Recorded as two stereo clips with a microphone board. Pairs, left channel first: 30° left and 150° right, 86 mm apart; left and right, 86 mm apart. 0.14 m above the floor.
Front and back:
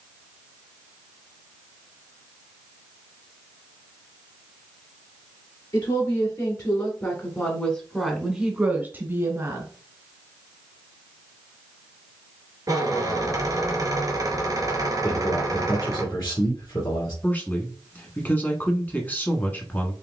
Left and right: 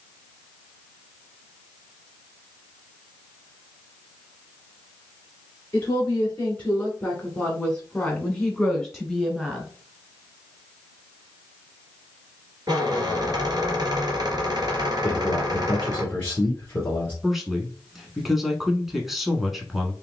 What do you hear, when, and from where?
5.7 s a woman speaking: 30° left, 1.8 m; by 9.7 s 170° right, 1.5 m
12.7 s a squeak: 115° right, 1.7 m
15.0 s a man speaking: 30° left, 1.7 m
17.2 s a man speaking: 5° right, 1.1 m